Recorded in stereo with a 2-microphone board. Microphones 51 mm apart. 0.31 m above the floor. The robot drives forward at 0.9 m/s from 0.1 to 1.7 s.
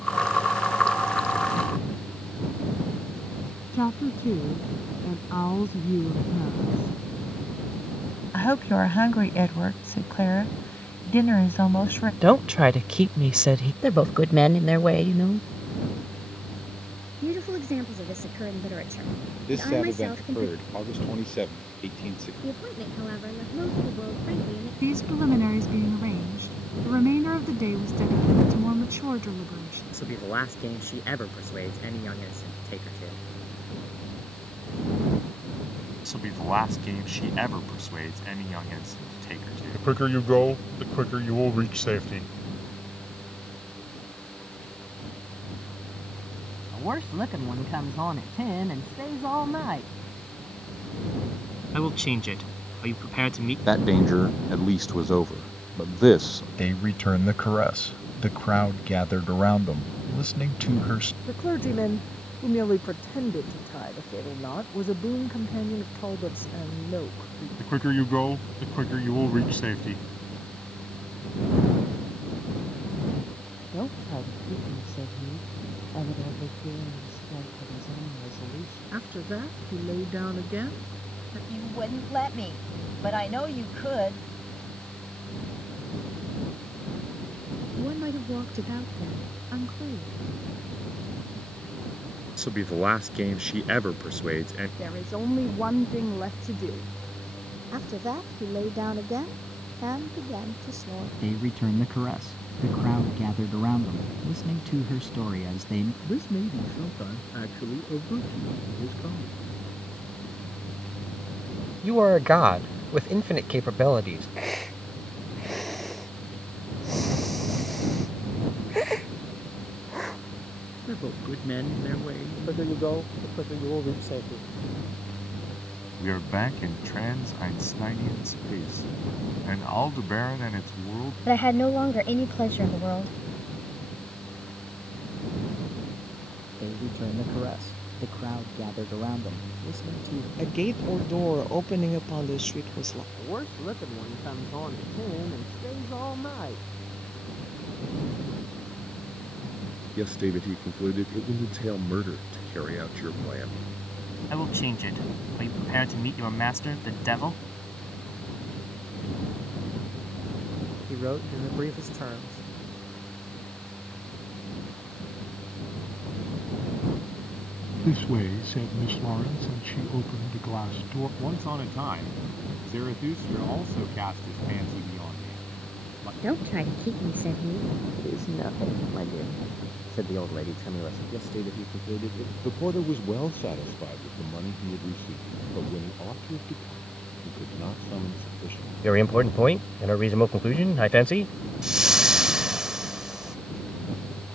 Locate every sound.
3.7 s a woman speaking: 50° left (ahead or behind)
8.3 s a woman speaking: 50° left (ahead or behind)
12.2 s a woman speaking: 20° right (ahead or behind)
13.8 s a woman speaking: 15° left (ahead or behind)
17.2 s a woman speaking: 60° right (ahead or behind)
19.5 s a man speaking: 20° left (ahead or behind)
22.4 s a woman speaking: 5° right (ahead or behind)
24.8 s a woman speaking: 65° right (ahead or behind)
29.9 s a man speaking: 55° left (ahead or behind)
36.0 s a man speaking: 5° right (ahead or behind)
39.7 s a man speaking: 15° left (ahead or behind)
46.7 s a woman speaking: 30° right (ahead or behind)
51.7 s a man speaking: 10° left (ahead or behind)
53.7 s a man speaking: centre (ahead or behind)
56.6 s a man speaking: 25° left (ahead or behind)
61.3 s a woman speaking: 45° left (ahead or behind)
67.6 s a man speaking: 25° left (ahead or behind)
73.7 s a woman speaking: 55° left (ahead or behind)
78.9 s a woman speaking: 35° right (ahead or behind)
81.5 s a woman speaking: 10° left (ahead or behind)
87.8 s a woman speaking: 70° right (ahead or behind)
92.4 s a man speaking: 15° right (ahead or behind)
94.8 s a woman speaking: 5° left (ahead or behind)
97.7 s a woman speaking: 85° right
101.2 s a man speaking: 10° right (ahead or behind)
106.0 s a man speaking: 70° left (ahead or behind)
111.8 s a man speaking: 25° right (ahead or behind)
114.4 s a hiss: 5° left (ahead or behind)
120.9 s a woman speaking: 40° left (ahead or behind)
122.4 s a man speaking: 60° left (ahead or behind)
126.0 s a man speaking: 60° left (ahead or behind)
131.3 s a woman speaking: 45° left (ahead or behind)
136.6 s a man speaking: 80° right
140.4 s a woman speaking: 10° left (ahead or behind)
143.2 s a woman speaking: 40° left (ahead or behind)
150.0 s a man speaking: 20° right (ahead or behind)
154.3 s a man speaking: 60° left (ahead or behind)
160.9 s a man speaking: 60° right (ahead or behind)
167.8 s a man speaking: 30° left (ahead or behind)
171.2 s a man speaking: 50° right (ahead or behind)
176.2 s a woman speaking: 35° right (ahead or behind)
178.0 s a man speaking: 65° left (ahead or behind)
181.1 s a man speaking: 80° left
182.4 s a man speaking: 45° left (ahead or behind)
188.8 s a man speaking: 25° left (ahead or behind)
191.6 s a whoosh: 15° right (ahead or behind)